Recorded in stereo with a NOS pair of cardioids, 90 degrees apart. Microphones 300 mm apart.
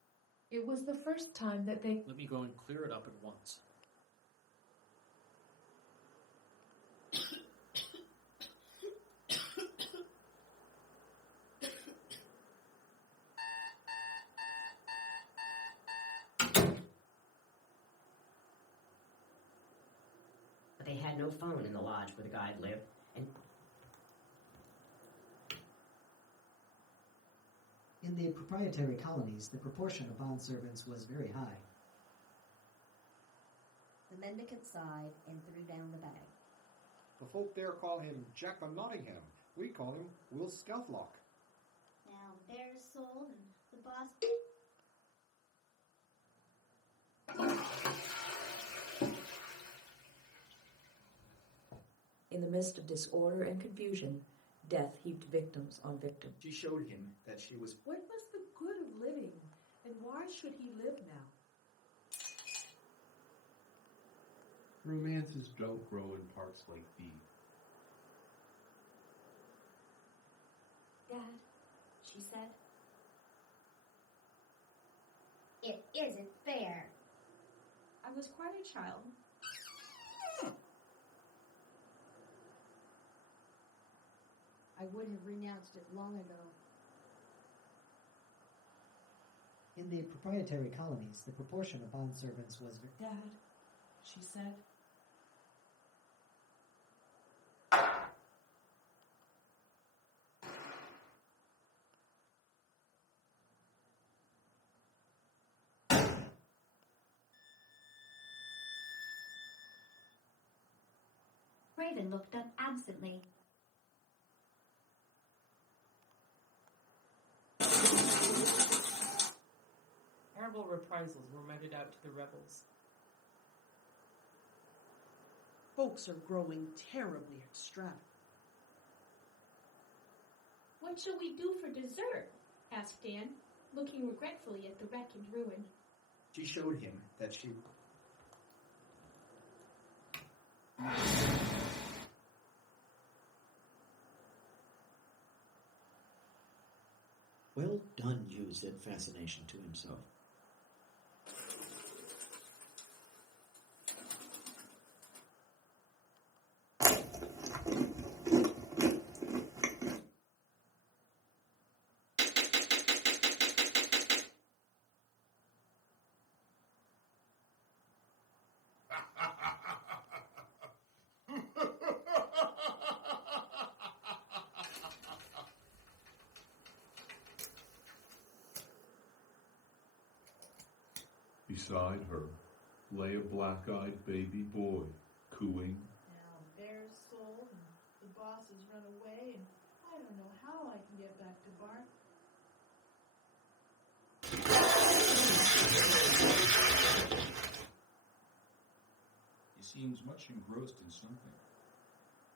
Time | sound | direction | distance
0.5 | a woman speaking | 35° right | 0.9 m
2.1 | a man speaking | 55° right | 0.6 m
7.1 | a cough | 60° left | 0.9 m
13.4 | an alarm clock | 55° left | 1.5 m
16.4 | a door slam | 65° left | 1.4 m
20.8 | a man speaking | 50° left | 1.1 m
23.4 | a crack | 20° right | 0.7 m
28.0 | a man speaking | 50° left | 1.6 m
34.1 | a woman speaking | 30° right | 0.8 m
37.2 | a man speaking | 30° right | 0.5 m
42.0 | a woman speaking | 60° left | 1.1 m
44.2 | a cowbell | 30° left | 0.6 m
47.3 | a toilet flushing | 60° left | 0.8 m
52.3 | a woman speaking | 50° right | 0.7 m
56.4 | a man speaking | 55° left | 1.0 m
57.9 | a woman speaking | 60° left | 0.9 m
62.1 | a clink | 65° left | 0.9 m
64.8 | a man speaking | 50° left | 1.4 m
71.1 | a woman speaking | 60° left | 1.2 m
75.6 | a woman speaking | 65° left | 1.2 m
78.0 | a woman speaking | 60° right | 0.9 m
79.4 | a cupboard door | 30° left | 0.5 m
84.8 | a woman speaking | 65° left | 1.4 m
89.8 | a man speaking | 25° left | 1.0 m
93.0 | a woman speaking | 55° left | 1.5 m
97.7 | a clap | 70° left | 1.1 m
100.4 | an explosion | 65° left | 1.4 m
105.9 | a gunshot | 55° left | 1.5 m
107.3 | a violin | 55° left | 1.2 m
111.8 | a woman speaking | 60° left | 1.3 m
117.6 | a bird | 35° left | 1.1 m
120.3 | a woman speaking | 25° right | 0.8 m
125.8 | a woman speaking | 55° left | 0.6 m
130.8 | a woman speaking | 55° left | 1.3 m
136.3 | a man speaking | 60° left | 1.0 m
137.7 | a crack | 20° right | 0.8 m
140.8 | a whoosh | 55° left | 1.5 m
147.6 | a man speaking | 25° right | 0.7 m
151.3 | a bird | 65° left | 1.3 m
156.8 | chewing | 10° right | 0.5 m
162.2 | a gunshot | 40° right | 0.7 m
168.9 | laughter | 50° right | 0.9 m
174.6 | a crack | 60° left | 1.4 m
177.4 | a camera shutter | 50° right | 1.1 m
181.5 | a man speaking | 55° left | 1.4 m
186.1 | a woman speaking | 65° left | 1.3 m
194.2 | tape being pulled | 45° right | 0.7 m
199.6 | a man speaking | 40° left | 1.2 m